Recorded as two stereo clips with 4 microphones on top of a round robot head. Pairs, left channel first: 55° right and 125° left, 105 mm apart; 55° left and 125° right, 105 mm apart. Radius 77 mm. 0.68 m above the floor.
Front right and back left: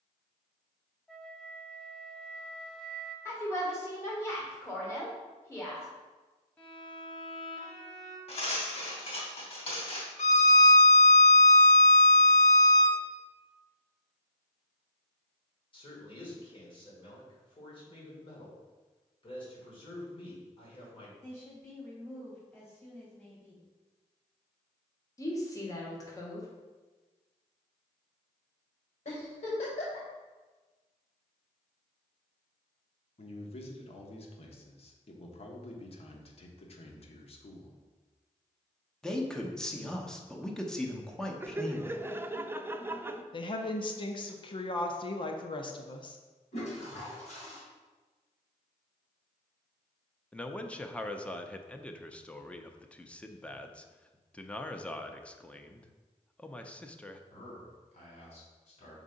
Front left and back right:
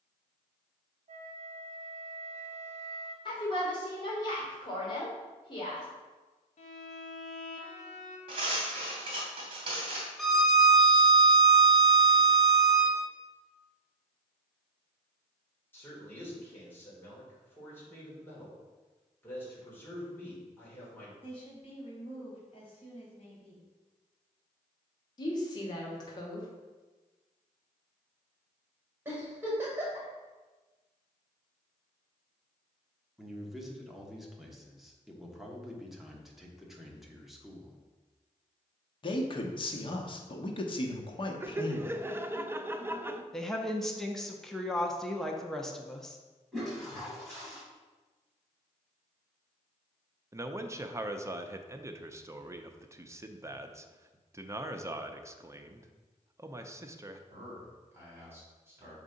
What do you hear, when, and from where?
1.1 s a flute: 135° right, 0.9 m
3.2 s a woman speaking: 10° left, 2.5 m
6.6 s a violin: 25° left, 1.0 m
8.3 s cutlery clinking: 90° right, 2.5 m
10.2 s a violin: 35° right, 1.0 m
15.7 s a man speaking: 15° right, 3 m
21.2 s a woman speaking: 15° left, 3 m
25.2 s a woman speaking: 5° left, 1.7 m
29.1 s a giggle: 55° right, 3 m
33.2 s a man speaking: 40° right, 1.2 m
39.0 s a man speaking: 30° left, 1.1 m
41.4 s laughter: straight behind, 0.6 m
43.3 s a woman speaking: 30° right, 0.8 m
46.5 s a toilet flushing: 35° right, 3 m
50.3 s a man speaking: 120° right, 0.6 m
57.3 s a man speaking: 60° right, 3 m